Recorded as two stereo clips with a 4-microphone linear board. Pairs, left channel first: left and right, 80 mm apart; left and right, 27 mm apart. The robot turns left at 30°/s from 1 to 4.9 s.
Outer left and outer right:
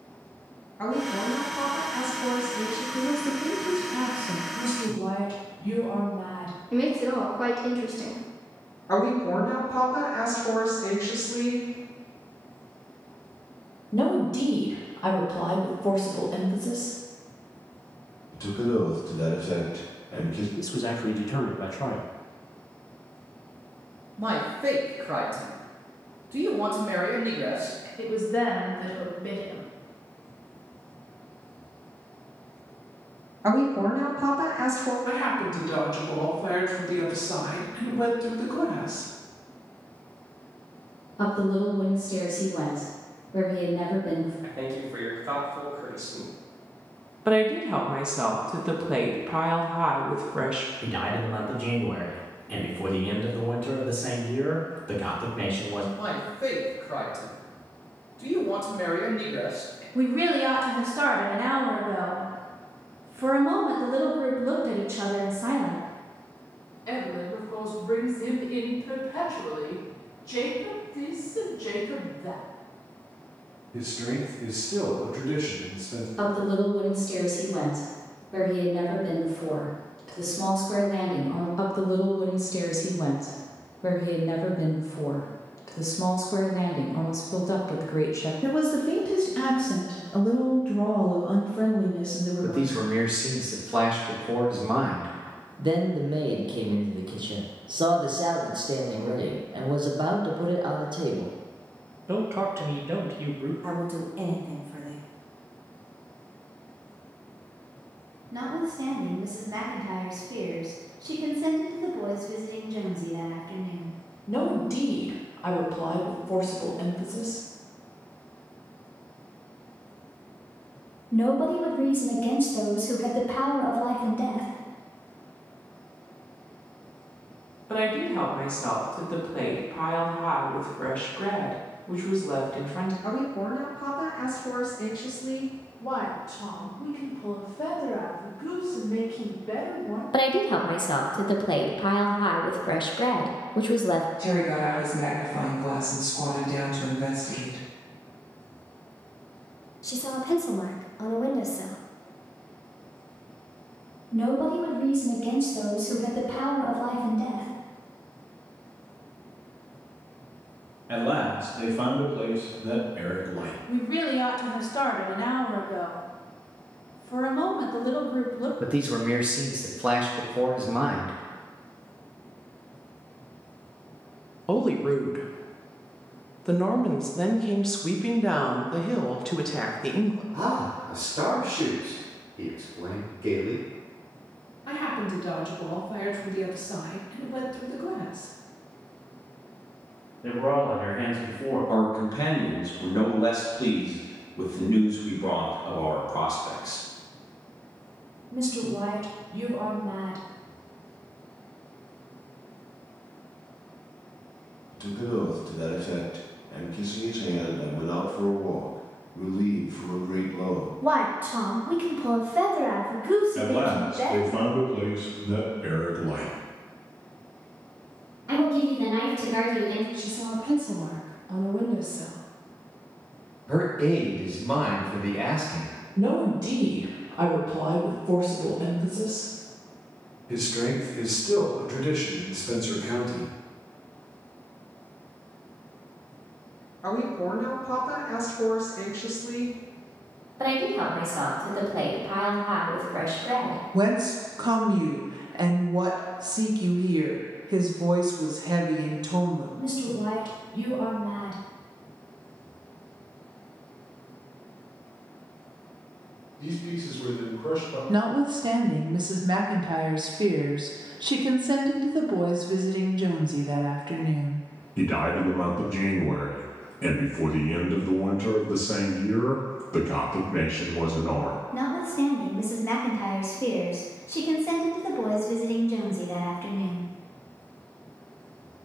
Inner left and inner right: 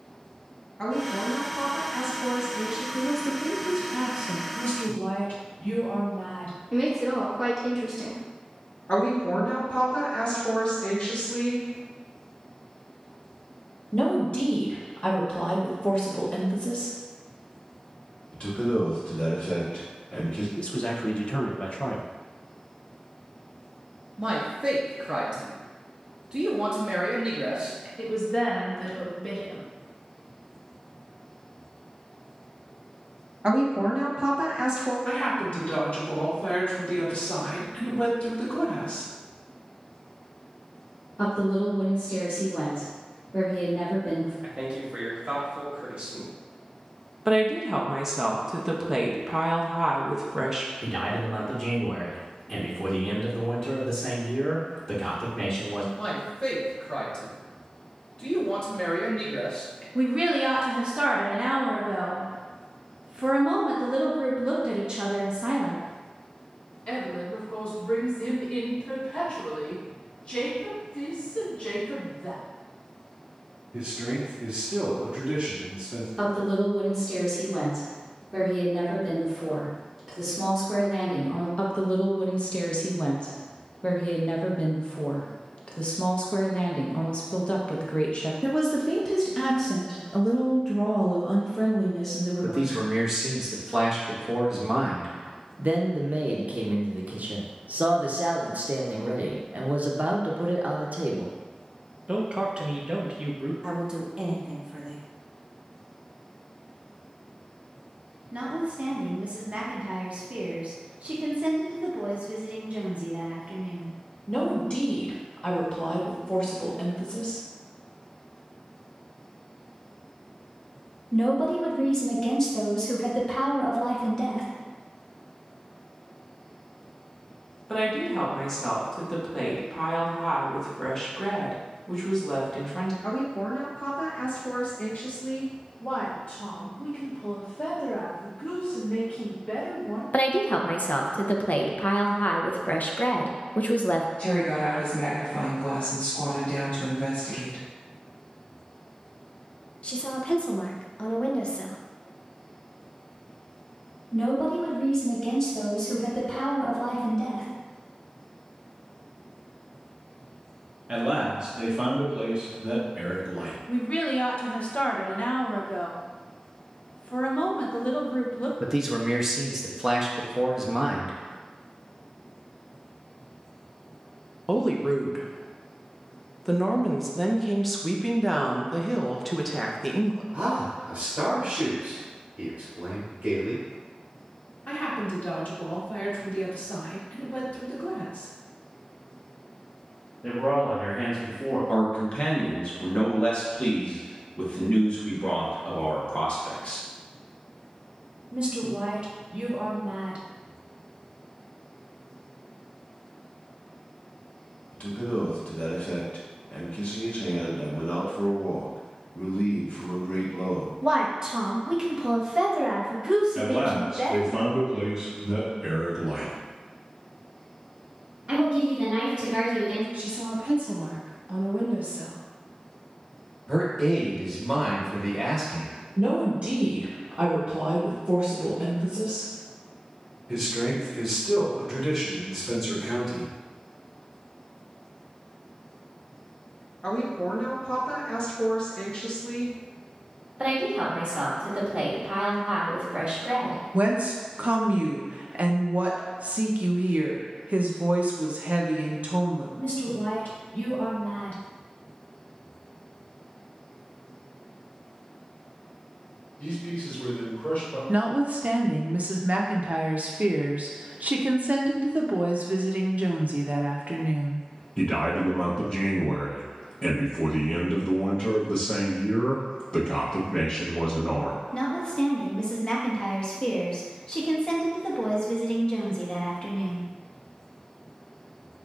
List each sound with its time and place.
0.8 s a woman speaking: 30° left, 1.1 m; by 2.8 s 25° right, 1.1 m
2.9 s a woman speaking: 15° left, 0.7 m; by 4.4 s 30° right, 0.7 m
4.5 s a woman speaking: 75° left (ahead or behind), 2.0 m
6.7 s a woman speaking: centre (ahead or behind), 0.6 m
8.9 s a woman speaking: 50° left (ahead or behind), 1.1 m
13.9 s a woman speaking: 55° left (ahead or behind), 0.8 m
18.3 s a man speaking: 50° left (ahead or behind), 1.9 m
20.6 s a man speaking: 50° left (ahead or behind), 0.6 m
24.2 s a man speaking: 30° right (ahead or behind), 0.6 m
28.0 s a woman speaking: 25° left (ahead or behind), 1.3 m
33.4 s a woman speaking: 40° right (ahead or behind), 0.8 m
35.0 s a woman speaking: 60° left (ahead or behind), 1.5 m
41.2 s a woman speaking: 70° left (ahead or behind), 1.7 m
44.4 s a man speaking: 40° right (ahead or behind), 1.2 m
47.2 s a woman speaking: 10° right (ahead or behind), 0.5 m
50.8 s a man speaking: 15° left (ahead or behind), 1.1 m
55.9 s a man speaking: 40° left (ahead or behind), 1.1 m
60.0 s a woman speaking: 35° right (ahead or behind), 0.6 m
66.9 s a woman speaking: 50° left (ahead or behind), 1.6 m
73.7 s a man speaking: 30° right (ahead or behind), 1.0 m
76.2 s a woman speaking: 5° left (ahead or behind), 1.7 m
81.6 s a woman speaking: 40° left (ahead or behind), 0.7 m
88.4 s a woman speaking: 15° left (ahead or behind), 0.6 m
92.4 s a man speaking: 15° right (ahead or behind), 1.1 m
95.6 s a man speaking: 80° right, 0.6 m
102.1 s a man speaking: 35° right (ahead or behind), 0.5 m
103.6 s a woman speaking: 25° right (ahead or behind), 0.8 m
108.3 s a woman speaking: 55° right (ahead or behind), 0.7 m
114.3 s a woman speaking: 40° left (ahead or behind), 1.1 m
121.1 s a woman speaking: 25° left (ahead or behind), 0.9 m
127.7 s a woman speaking: 15° left (ahead or behind), 1.2 m
133.0 s a woman speaking: 75° left (ahead or behind), 0.8 m
135.8 s a woman speaking: 55° left (ahead or behind), 0.8 m
140.1 s a woman speaking: 80° left, 0.5 m
144.2 s a woman speaking: 80° left, 1.8 m
149.8 s a woman speaking: 45° left (ahead or behind), 0.5 m
154.1 s a woman speaking: 20° left (ahead or behind), 1.3 m
160.9 s a man speaking: 30° right (ahead or behind), 1.2 m
163.7 s a woman speaking: 55° left (ahead or behind), 0.6 m
168.6 s a man speaking: 15° right (ahead or behind), 0.6 m
174.5 s a woman speaking: 5° left (ahead or behind), 0.6 m
180.3 s a man speaking: 50° right (ahead or behind), 1.3 m
184.7 s a woman speaking: 80° left, 1.2 m
190.2 s a man speaking: 20° left (ahead or behind), 1.1 m
191.7 s a man speaking: 50° left (ahead or behind), 1.1 m
198.3 s a woman speaking: 45° right (ahead or behind), 0.9 m
204.7 s a man speaking: 60° left (ahead or behind), 0.9 m
210.8 s a woman speaking: 20° right (ahead or behind), 0.9 m
213.3 s a man speaking: 10° right (ahead or behind), 1.0 m
218.3 s a woman speaking: 40° right (ahead or behind), 1.4 m
219.9 s a woman speaking: 80° right, 1.1 m
223.5 s a man speaking: 10° left (ahead or behind), 1.2 m
226.0 s a woman speaking: 55° right (ahead or behind), 1.0 m
230.3 s a man speaking: 5° left (ahead or behind), 1.6 m
236.8 s a woman speaking: 35° left (ahead or behind), 1.1 m
240.4 s a woman speaking: 45° right (ahead or behind), 1.7 m
243.7 s a woman speaking: 60° right (ahead or behind), 0.6 m
249.6 s a woman speaking: 65° left (ahead or behind), 1.3 m
256.4 s a man speaking: 70° left (ahead or behind), 1.8 m
257.9 s a woman speaking: 75° right (ahead or behind), 0.5 m
264.8 s a man speaking: 35° left (ahead or behind), 0.7 m
271.5 s a woman speaking: 35° left (ahead or behind), 0.8 m